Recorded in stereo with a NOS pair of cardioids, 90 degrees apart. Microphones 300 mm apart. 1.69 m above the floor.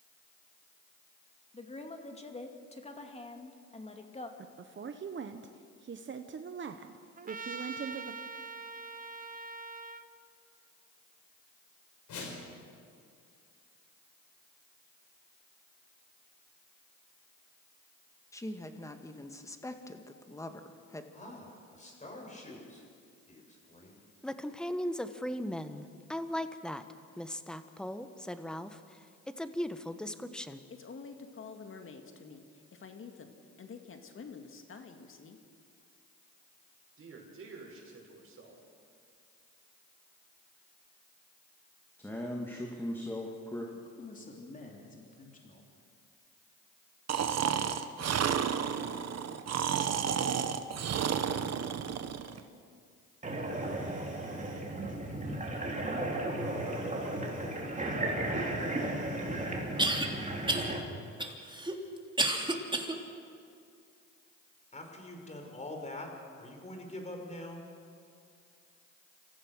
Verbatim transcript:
The groom of the gibbet took up a hand and let it go. But before he went, he said to the lad, if he went into the... She had not even suspected that the lover had... Ah, star shoes, he explained. The companions of free men. I like that, Miss Stackpole, said Ralph. It's a beautiful description. It's only to call the mermaids to me, if I need them, and they can't swim in the sky, you see. Dear, dear, she said to herself. Sam shook himself quick. Listen, men, it's intentional. After you've done all that, are you going to give up now?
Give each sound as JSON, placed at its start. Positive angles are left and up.
{"t": 1.5, "sound": "a woman speaking", "azimuth_deg": 20, "distance_m": 2.5}
{"t": 4.4, "sound": "a woman speaking", "azimuth_deg": -40, "distance_m": 1.0}
{"t": 7.2, "sound": "a trumpet", "azimuth_deg": -30, "distance_m": 1.2}
{"t": 12.1, "sound": "a whoosh", "azimuth_deg": 70, "distance_m": 5.0}
{"t": 18.3, "sound": "a woman speaking", "azimuth_deg": 10, "distance_m": 2.0}
{"t": 21.1, "sound": "a man speaking", "azimuth_deg": 25, "distance_m": 8.0}
{"t": 24.2, "sound": "a woman speaking", "azimuth_deg": 5, "distance_m": 1.3}
{"t": 30.7, "sound": "a woman speaking", "azimuth_deg": 45, "distance_m": 2.0}
{"t": 37.0, "sound": "a man speaking", "azimuth_deg": -45, "distance_m": 6.5}
{"t": 42.0, "sound": "a man speaking", "azimuth_deg": 5, "distance_m": 2.5}
{"t": 43.8, "sound": "a man speaking", "azimuth_deg": 25, "distance_m": 3.5}
{"t": 47.1, "sound": "snoring", "azimuth_deg": -60, "distance_m": 1.2}
{"t": 53.2, "sound": "breathing", "azimuth_deg": -25, "distance_m": 3.5}
{"t": 59.8, "sound": "a cough", "azimuth_deg": -15, "distance_m": 3.5}
{"t": 64.7, "sound": "a man speaking", "azimuth_deg": 25, "distance_m": 5.0}